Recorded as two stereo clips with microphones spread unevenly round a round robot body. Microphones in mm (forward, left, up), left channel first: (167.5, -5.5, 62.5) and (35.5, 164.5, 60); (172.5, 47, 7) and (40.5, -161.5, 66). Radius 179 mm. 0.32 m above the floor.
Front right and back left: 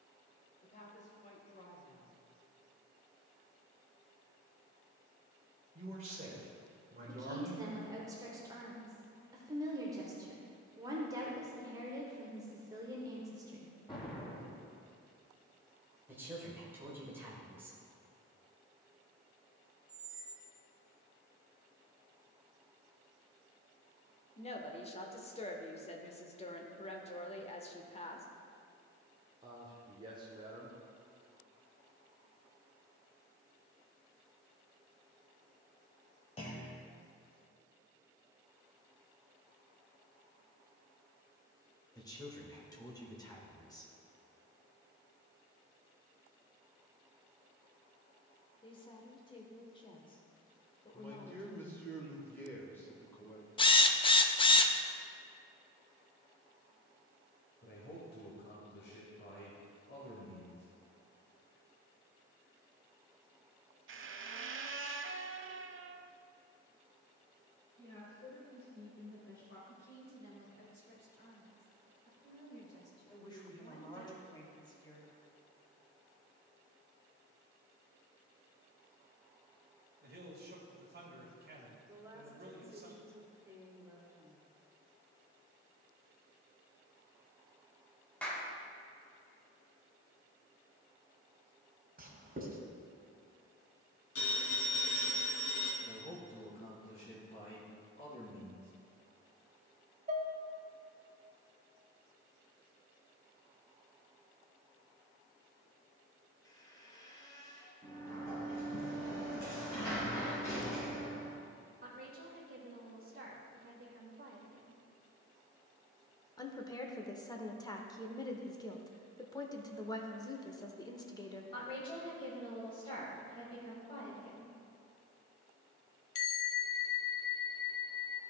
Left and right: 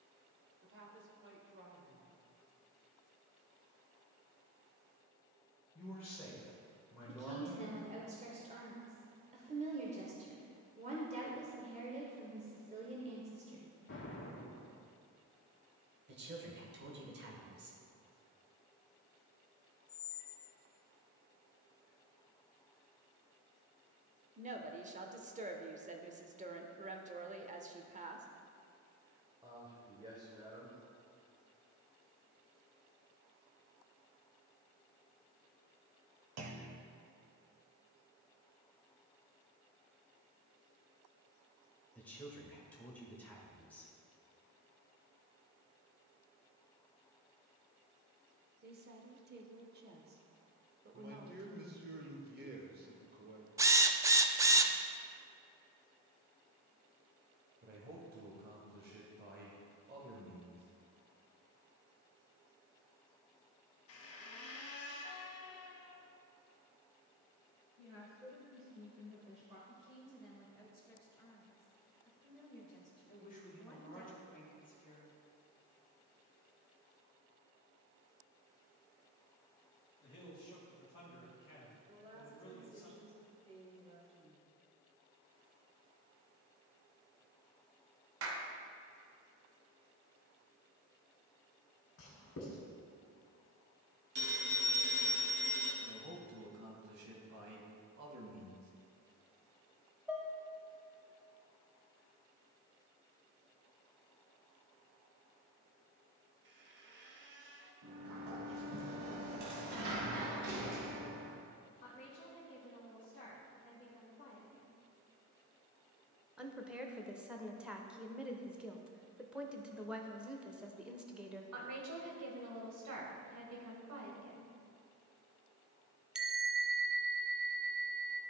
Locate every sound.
0.6 s a woman speaking: 90° right, 1.7 m
5.8 s a man speaking: 115° left, 1.7 m
7.1 s a woman speaking: straight behind, 1.0 m
13.9 s an explosion: 15° left, 2 m
16.1 s a woman speaking: 160° right, 1.3 m
19.9 s a squeak: 20° left, 1.1 m
24.4 s a woman speaking: 65° right, 0.9 m
29.4 s a man speaking: 155° left, 1.0 m
36.4 s a clunk: 115° right, 1.0 m
42.0 s a woman speaking: 5° left, 1.4 m
48.6 s a woman speaking: 95° right, 1.0 m
50.9 s a man speaking: 120° right, 1.2 m
53.6 s a drill: 25° right, 0.6 m
57.6 s a man speaking: 70° right, 1.4 m
63.9 s a squeak: 95° left, 0.6 m
67.8 s a woman speaking: 55° right, 2 m
69.7 s a woman speaking: 20° right, 2 m
73.1 s a woman speaking: 15° left, 2.5 m
80.0 s a man speaking: 115° left, 1.8 m
81.9 s a woman speaking: straight behind, 1.1 m
88.2 s a clap: 135° right, 0.9 m
92.0 s writing: 80° left, 1.7 m
94.2 s a phone ringing: 70° right, 2.5 m
95.8 s a man speaking: 115° right, 2 m
100.1 s dishes clattering: 135° left, 0.8 m
106.4 s a squeak: 115° right, 1.0 m
107.8 s a sliding door: 130° right, 1.7 m
111.8 s a woman speaking: 105° left, 1.9 m
116.4 s a woman speaking: 5° right, 0.9 m
121.5 s a woman speaking: 120° right, 1.8 m
126.2 s a bell: 30° right, 0.7 m